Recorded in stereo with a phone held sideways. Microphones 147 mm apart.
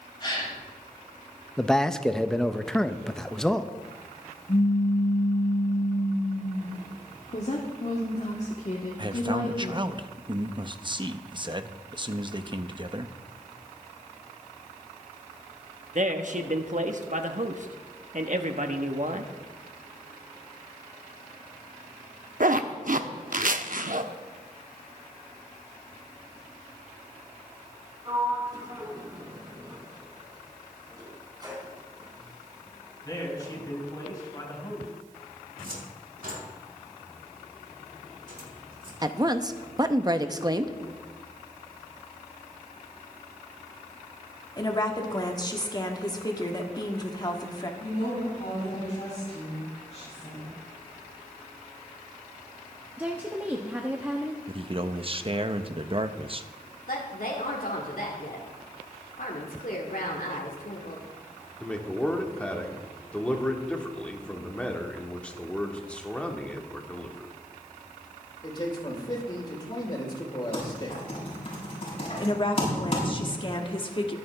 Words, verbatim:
The basket had been overturned, but that was all. Cosette was intoxicated. I have found a child whom you must see, he said, as soon as they came together. There she had been placed by the host, and everybody knew why. There she had been placed by the host. At once, Button-Bright exclaimed, In a rapid glance, she scanned his figure that beamed with health and fretness. You know how I trust you, she said. Don't you believe in having a permanent? But he could only stare into the darkness. But they aren't on to that yet. Carmen's clear brown eyes twinkled. To make a word in Paddock, deliver it differently from the manner in which the words surrounding it were delivered. It takes from fifteen to twenty minutes to boil a steak. In a rapid glance, she scanned his figure.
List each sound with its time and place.
0.2 s a gasp: 30° left (ahead or behind), 5 m
1.6 s a man speaking: 5° left (ahead or behind), 0.6 m
4.5 s a pop: 50° left (ahead or behind), 2.5 m
7.3 s a woman speaking: 50° left (ahead or behind), 1.5 m
9.0 s a man speaking: 30° right (ahead or behind), 0.7 m
15.9 s a man speaking: 55° right (ahead or behind), 1.1 m
22.4 s a zipper: 65° right (ahead or behind), 0.8 m
28.1 s a sliding door: 30° right (ahead or behind), 3 m
33.0 s a man speaking: 25° left (ahead or behind), 5 m
35.6 s a cupboard door: 70° right (ahead or behind), 2.5 m
39.0 s a woman speaking: 25° right (ahead or behind), 0.7 m
44.6 s a woman speaking: 25° left (ahead or behind), 1.4 m
47.8 s a woman speaking: 45° left (ahead or behind), 7 m
53.0 s a woman speaking: 10° right (ahead or behind), 1.0 m
54.5 s a man speaking: 35° right (ahead or behind), 0.7 m
56.9 s a woman speaking: 75° left (ahead or behind), 2 m
61.6 s a man speaking: 10° left (ahead or behind), 1.7 m
68.4 s a man speaking: 30° left (ahead or behind), 4 m
70.5 s typing on a keyboard: 40° left (ahead or behind), 6.5 m
72.2 s a woman speaking: 35° left (ahead or behind), 1.6 m